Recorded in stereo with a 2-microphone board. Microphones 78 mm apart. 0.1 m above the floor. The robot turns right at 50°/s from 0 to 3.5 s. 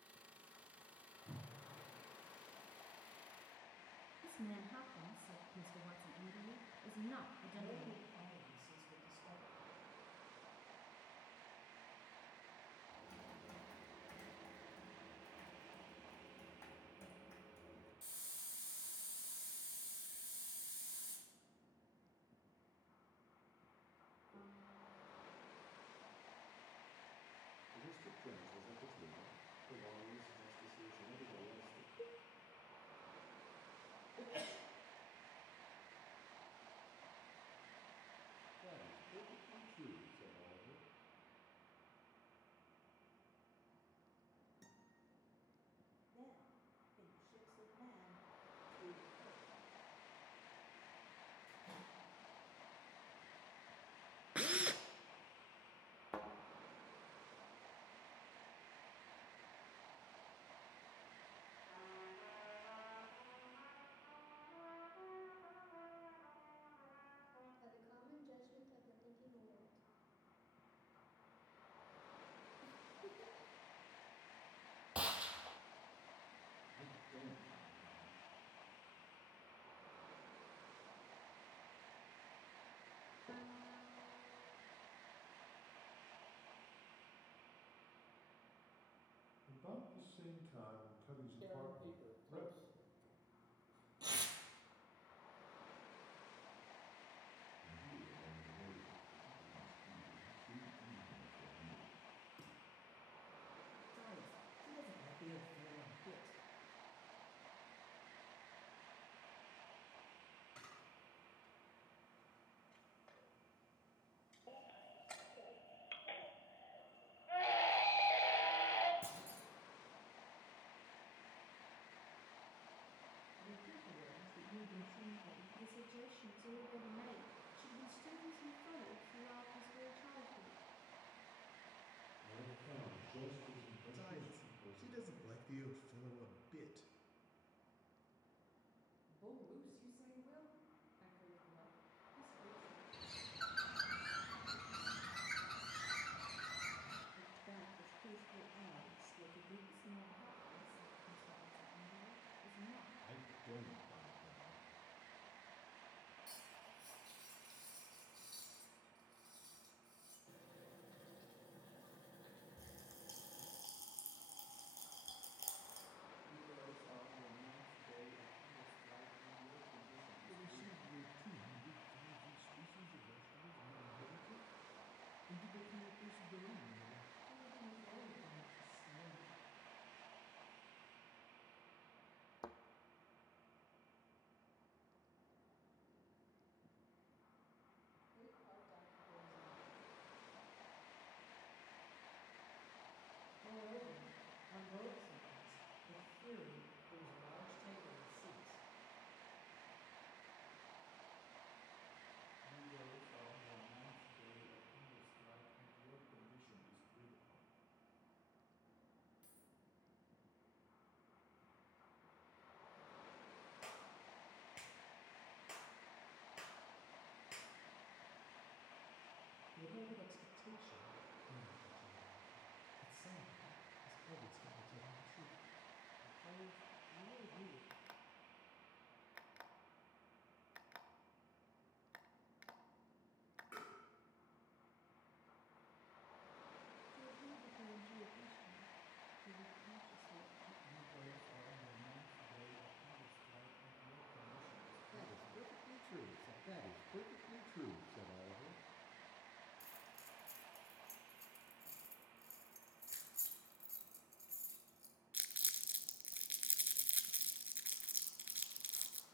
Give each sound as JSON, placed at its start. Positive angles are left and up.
{"t": 1.3, "sound": "a whoosh", "side_deg": -15, "distance_m": 2.0}
{"t": 4.2, "sound": "a woman speaking", "side_deg": -20, "distance_m": 1.2}
{"t": 7.5, "sound": "a man speaking", "side_deg": -60, "distance_m": 5.0}
{"t": 12.9, "sound": "typing on a keyboard", "side_deg": 30, "distance_m": 2.5}
{"t": 18.0, "sound": "a hiss", "side_deg": -65, "distance_m": 4.0}
{"t": 24.3, "sound": "a piano", "side_deg": -80, "distance_m": 5.5}
{"t": 27.7, "sound": "a man speaking", "side_deg": -50, "distance_m": 4.5}
{"t": 32.0, "sound": "a cowbell", "side_deg": 40, "distance_m": 1.3}
{"t": 34.2, "sound": "a sneeze", "side_deg": -30, "distance_m": 2.5}
{"t": 38.6, "sound": "a man speaking", "side_deg": -15, "distance_m": 2.5}
{"t": 44.6, "sound": "a guitar", "side_deg": 0, "distance_m": 1.8}
{"t": 46.1, "sound": "a woman speaking", "side_deg": -40, "distance_m": 5.0}
{"t": 51.5, "sound": "a microwave", "side_deg": -10, "distance_m": 5.5}
{"t": 54.4, "sound": "a drill", "side_deg": -20, "distance_m": 0.6}
{"t": 56.1, "sound": "a thud", "side_deg": 0, "distance_m": 2.5}
{"t": 61.7, "sound": "a trumpet", "side_deg": 30, "distance_m": 5.5}
{"t": 67.6, "sound": "a woman speaking", "side_deg": -60, "distance_m": 4.0}
{"t": 72.6, "sound": "a giggle", "side_deg": 45, "distance_m": 2.0}
{"t": 75.0, "sound": "a gunshot", "side_deg": -20, "distance_m": 0.9}
{"t": 76.7, "sound": "a man speaking", "side_deg": -15, "distance_m": 4.5}
{"t": 83.3, "sound": "a piano", "side_deg": 5, "distance_m": 4.0}
{"t": 89.5, "sound": "a man speaking", "side_deg": -25, "distance_m": 4.0}
{"t": 91.4, "sound": "tearing paper", "side_deg": -65, "distance_m": 1.5}
{"t": 97.6, "sound": "a man speaking", "side_deg": -25, "distance_m": 5.5}
{"t": 102.4, "sound": "typing on a keyboard", "side_deg": 35, "distance_m": 6.0}
{"t": 103.9, "sound": "a man speaking", "side_deg": -5, "distance_m": 1.7}
{"t": 110.5, "sound": "a camera shutter", "side_deg": 10, "distance_m": 5.5}
{"t": 114.5, "sound": "a baby crying", "side_deg": 40, "distance_m": 0.8}
{"t": 119.0, "sound": "a clunk", "side_deg": -30, "distance_m": 1.5}
{"t": 123.4, "sound": "a woman speaking", "side_deg": -45, "distance_m": 2.5}
{"t": 125.5, "sound": "a woman speaking", "side_deg": -20, "distance_m": 1.3}
{"t": 132.2, "sound": "a man speaking", "side_deg": -25, "distance_m": 4.5}
{"t": 133.9, "sound": "a man speaking", "side_deg": -5, "distance_m": 1.5}
{"t": 139.1, "sound": "a woman speaking", "side_deg": -15, "distance_m": 4.5}
{"t": 142.9, "sound": "a bird", "side_deg": 5, "distance_m": 0.9}
{"t": 147.2, "sound": "a woman speaking", "side_deg": 45, "distance_m": 1.5}
{"t": 149.7, "sound": "a woman speaking", "side_deg": 50, "distance_m": 2.5}
{"t": 153.0, "sound": "a man speaking", "side_deg": 10, "distance_m": 2.5}
{"t": 156.3, "sound": "cutlery clinking", "side_deg": -60, "distance_m": 2.5}
{"t": 160.3, "sound": "boiling", "side_deg": -80, "distance_m": 5.0}
{"t": 162.6, "sound": "a pop", "side_deg": -40, "distance_m": 1.9}
{"t": 166.2, "sound": "a woman speaking", "side_deg": -30, "distance_m": 4.5}
{"t": 170.3, "sound": "a man speaking", "side_deg": -20, "distance_m": 1.2}
{"t": 177.2, "sound": "a woman speaking", "side_deg": -5, "distance_m": 6.5}
{"t": 182.4, "sound": "a thud", "side_deg": 65, "distance_m": 0.7}
{"t": 188.1, "sound": "a woman speaking", "side_deg": 35, "distance_m": 3.0}
{"t": 193.4, "sound": "a woman speaking", "side_deg": -10, "distance_m": 4.5}
{"t": 196.9, "sound": "a man speaking", "side_deg": 15, "distance_m": 2.0}
{"t": 202.4, "sound": "a woman speaking", "side_deg": -20, "distance_m": 3.5}
{"t": 209.2, "sound": "a dropped coin", "side_deg": -15, "distance_m": 4.5}
{"t": 213.6, "sound": "a clap", "side_deg": -10, "distance_m": 1.7}
{"t": 219.6, "sound": "a man speaking", "side_deg": 20, "distance_m": 1.9}
{"t": 226.0, "sound": "a man speaking", "side_deg": 30, "distance_m": 1.3}
{"t": 227.7, "sound": "an alarm clock", "side_deg": -20, "distance_m": 0.5}
{"t": 233.5, "sound": "tapping", "side_deg": 25, "distance_m": 5.5}
{"t": 236.9, "sound": "a woman speaking", "side_deg": 25, "distance_m": 1.4}
{"t": 240.6, "sound": "a woman speaking", "side_deg": 60, "distance_m": 2.5}
{"t": 244.9, "sound": "a man speaking", "side_deg": 5, "distance_m": 1.4}
{"t": 246.4, "sound": "a man speaking", "side_deg": 15, "distance_m": 1.3}
{"t": 249.6, "sound": "keys jangling", "side_deg": -45, "distance_m": 1.1}
{"t": 255.1, "sound": "crumpling", "side_deg": -25, "distance_m": 0.6}